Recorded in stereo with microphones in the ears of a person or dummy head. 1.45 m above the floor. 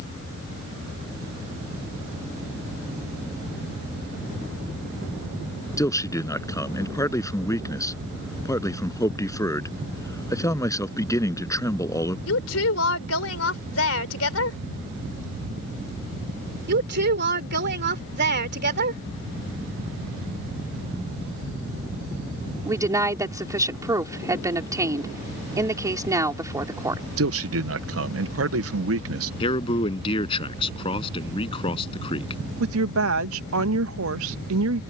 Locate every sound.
5.8 s a man speaking: 20° left (ahead or behind)
12.3 s a woman speaking: 80° left
16.7 s a woman speaking: 50° right (ahead or behind)
22.6 s a woman speaking: 10° right (ahead or behind)
27.2 s a man speaking: 70° right (ahead or behind)
29.4 s a man speaking: 25° left (ahead or behind)
32.6 s a woman speaking: 70° right (ahead or behind)